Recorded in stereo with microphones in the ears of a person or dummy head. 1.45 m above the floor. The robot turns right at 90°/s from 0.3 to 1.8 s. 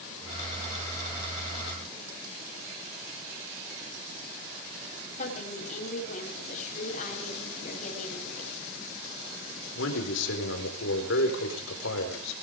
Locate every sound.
5.1 s a woman speaking: 40° left (ahead or behind), 9.5 m
9.8 s a man speaking: 75° left (ahead or behind), 4.5 m